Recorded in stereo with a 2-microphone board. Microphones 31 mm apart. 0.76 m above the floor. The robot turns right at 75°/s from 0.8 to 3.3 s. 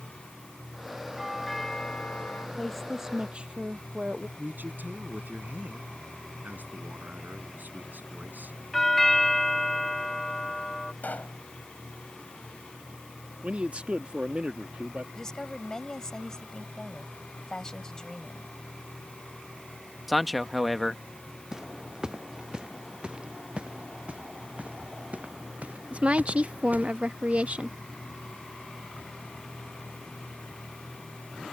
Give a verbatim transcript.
Place this mixture where it will beat your toe with your hand, asked the water otter in the sweetest voice. When he had stood for a minute or two, but he discovered many a sunny sleeping corner, fashioned to dream in. Sancho, however, it's my chief form of recreation.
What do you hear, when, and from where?
1.2 s a doorbell: 15° right; by 2.5 s 85° left
2.6 s a woman speaking: 165° left; by 4.3 s 140° right
4.4 s a man speaking: 80° right
8.7 s a doorbell: 10° left (ahead or behind)
11.0 s a pop: 65° left (ahead or behind)
13.4 s a man speaking: 40° right (ahead or behind)
15.1 s a woman speaking: 25° left (ahead or behind)
20.1 s a man speaking: centre (ahead or behind)
21.5 s footsteps: 20° right (ahead or behind); by 26.9 s 60° right (ahead or behind)
25.9 s a woman speaking: 40° right (ahead or behind)